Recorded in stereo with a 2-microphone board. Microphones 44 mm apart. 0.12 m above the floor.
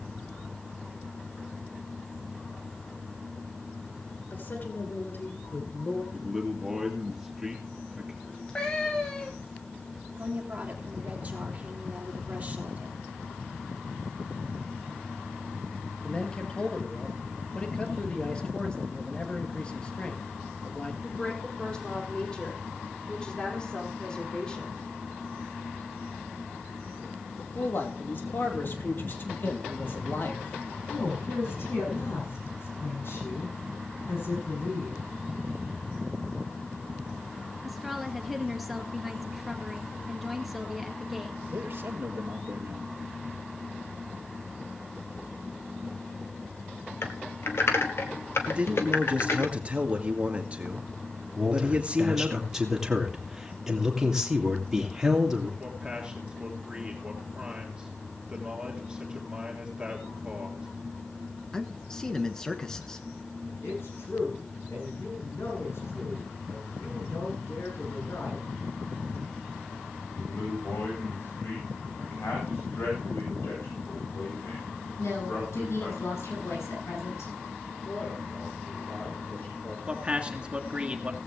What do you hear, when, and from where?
4.3 s a woman speaking: 50° left (ahead or behind), 3 m
6.1 s a man speaking: 10° right (ahead or behind), 2.5 m
8.2 s a cat meowing: 20° left (ahead or behind), 2.5 m
10.2 s a woman speaking: 30° right (ahead or behind), 3.5 m
16.0 s a man speaking: 20° left (ahead or behind), 2 m
21.0 s a woman speaking: 20° left (ahead or behind), 4 m
27.6 s a man speaking: 55° left (ahead or behind), 2.5 m
30.9 s a woman speaking: 60° left (ahead or behind), 7.5 m
37.6 s a woman speaking: 5° right (ahead or behind), 1.9 m
41.5 s a man speaking: 60° right (ahead or behind), 2 m
47.0 s typing on a keyboard: 65° left (ahead or behind), 1.4 m
48.5 s a man speaking: 30° right (ahead or behind), 2.0 m
51.4 s a man speaking: 10° right (ahead or behind), 2.5 m
55.6 s a man speaking: 20° right (ahead or behind), 2.5 m
61.5 s a man speaking: 15° left (ahead or behind), 1.3 m
63.6 s a man speaking: 70° left (ahead or behind), 9.5 m
70.2 s a man speaking: 65° left (ahead or behind), 9 m
75.0 s a woman speaking: 80° left, 9 m
77.8 s a man speaking: 50° left (ahead or behind), 5 m
79.9 s a man speaking: 25° right (ahead or behind), 1.6 m